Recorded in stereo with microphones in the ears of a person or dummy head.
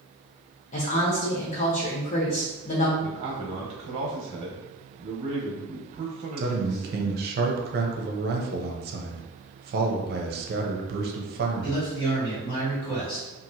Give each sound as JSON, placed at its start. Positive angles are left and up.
{"t": 0.7, "sound": "a woman speaking", "side_deg": 45, "distance_m": 1.0}
{"t": 3.0, "sound": "a man speaking", "side_deg": -30, "distance_m": 1.0}
{"t": 6.4, "sound": "a man speaking", "side_deg": -50, "distance_m": 0.6}
{"t": 11.6, "sound": "a man speaking", "side_deg": 45, "distance_m": 1.9}